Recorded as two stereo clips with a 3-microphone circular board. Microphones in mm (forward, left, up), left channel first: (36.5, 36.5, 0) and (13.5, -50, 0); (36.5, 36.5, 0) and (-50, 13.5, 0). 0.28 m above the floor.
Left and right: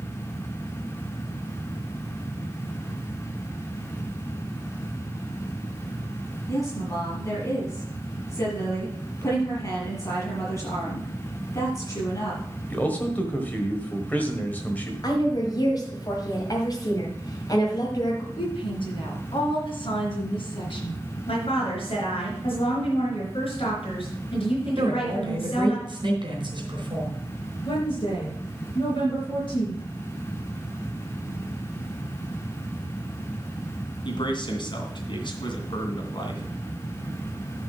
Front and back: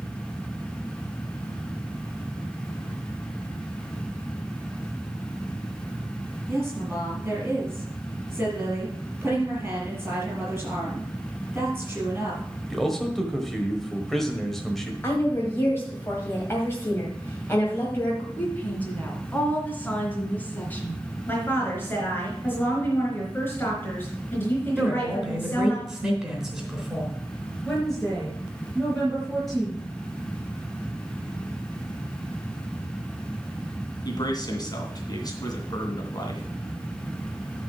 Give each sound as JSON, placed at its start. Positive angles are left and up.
{"t": 6.5, "sound": "a woman speaking", "azimuth_deg": 125, "distance_m": 5.5}
{"t": 12.7, "sound": "a man speaking", "azimuth_deg": 95, "distance_m": 1.5}
{"t": 15.0, "sound": "a woman speaking", "azimuth_deg": 65, "distance_m": 1.7}
{"t": 18.4, "sound": "a woman speaking", "azimuth_deg": 85, "distance_m": 3.0}
{"t": 21.3, "sound": "a woman speaking", "azimuth_deg": 80, "distance_m": 4.0}
{"t": 24.8, "sound": "a man speaking", "azimuth_deg": -85, "distance_m": 3.0}
{"t": 27.6, "sound": "a woman speaking", "azimuth_deg": 100, "distance_m": 4.5}
{"t": 34.0, "sound": "a man speaking", "azimuth_deg": 55, "distance_m": 2.5}